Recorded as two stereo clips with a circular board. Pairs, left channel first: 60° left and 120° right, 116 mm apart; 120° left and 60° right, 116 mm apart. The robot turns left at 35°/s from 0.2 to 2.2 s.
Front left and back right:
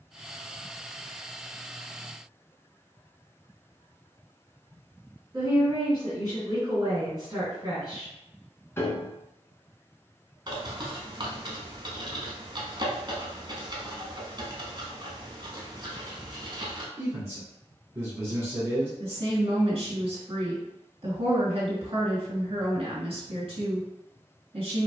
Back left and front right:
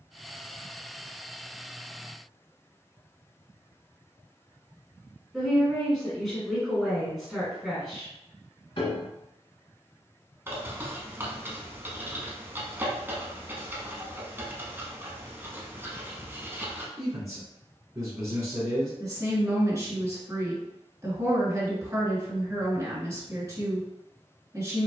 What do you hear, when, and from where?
5.3 s a woman speaking: 150° right, 1.6 m
8.8 s a piano: 120° left, 0.8 m
10.5 s a bird: 120° right, 0.8 m
17.0 s a man speaking: 85° right, 1.2 m
19.0 s a woman speaking: 115° right, 2.0 m